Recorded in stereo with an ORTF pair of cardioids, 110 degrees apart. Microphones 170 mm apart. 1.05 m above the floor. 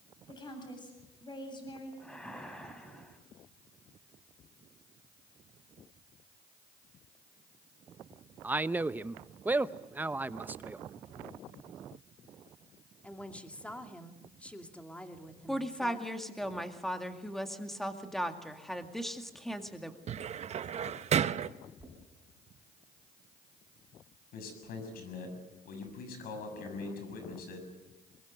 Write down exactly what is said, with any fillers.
The Countess raised Mary... I know him. Well, now I must be on. And when she saw him, she was delighted with him. Forty-five years ago, my father, who was himself a doctor, had a vicious cancer that... Miss Plantagenet, will you please call up your maid to witness it?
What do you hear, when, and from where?
0.3 s a woman speaking: 30° left, 7.5 m
2.0 s a whoosh: 5° left, 3 m
8.4 s a man speaking: 10° right, 0.7 m
13.0 s a woman speaking: 10° left, 2.5 m
15.5 s a woman speaking: straight ahead, 2 m
20.1 s a cupboard door: 40° right, 0.7 m
21.8 s knocking: 10° right, 6 m
24.3 s a man speaking: 65° left, 7 m